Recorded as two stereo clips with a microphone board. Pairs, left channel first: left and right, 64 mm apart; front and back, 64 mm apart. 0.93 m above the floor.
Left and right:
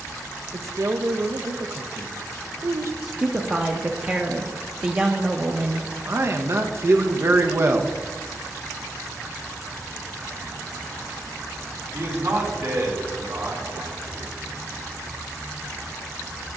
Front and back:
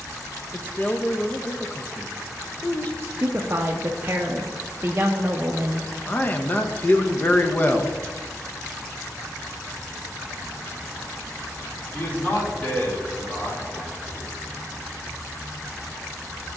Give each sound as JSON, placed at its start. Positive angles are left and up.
{"t": 0.5, "sound": "a woman speaking", "azimuth_deg": -60, "distance_m": 0.6}
{"t": 3.0, "sound": "a woman speaking", "azimuth_deg": -140, "distance_m": 0.5}
{"t": 6.1, "sound": "a man speaking", "azimuth_deg": -55, "distance_m": 0.7}
{"t": 11.9, "sound": "a man speaking", "azimuth_deg": -60, "distance_m": 2.5}